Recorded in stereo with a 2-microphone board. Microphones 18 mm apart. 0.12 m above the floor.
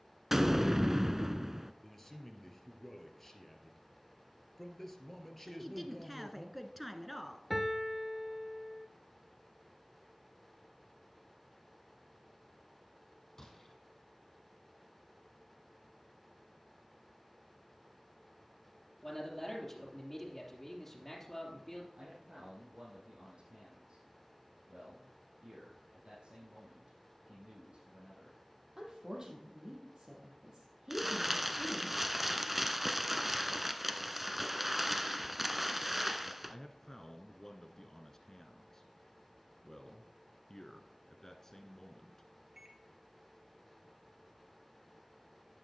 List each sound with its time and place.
0.3 s an explosion: 20° right (ahead or behind), 0.5 m
1.8 s a man speaking: 5° left (ahead or behind), 1.9 m
5.5 s a woman speaking: 5° right (ahead or behind), 1.1 m
7.5 s a piano: 5° right (ahead or behind), 0.9 m
13.4 s a gunshot: 25° left (ahead or behind), 3 m
19.0 s a man speaking: 10° left (ahead or behind), 3 m
22.0 s a man speaking: 65° right (ahead or behind), 4 m
28.8 s a woman speaking: 35° right (ahead or behind), 3.5 m
30.9 s crumpling: 10° right (ahead or behind), 0.7 m
36.5 s a man speaking: 25° left (ahead or behind), 1.1 m
42.6 s a microwave: 25° right (ahead or behind), 1.8 m